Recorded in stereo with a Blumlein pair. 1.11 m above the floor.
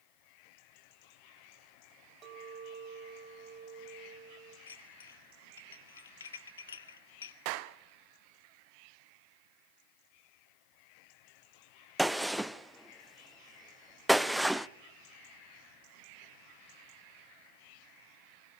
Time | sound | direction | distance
2.2 | a clink | 30° right | 4.5 m
4.7 | dishes clattering | 70° left | 1.7 m
7.5 | a clap | 45° right | 0.8 m
12.0 | a gunshot | 5° right | 0.5 m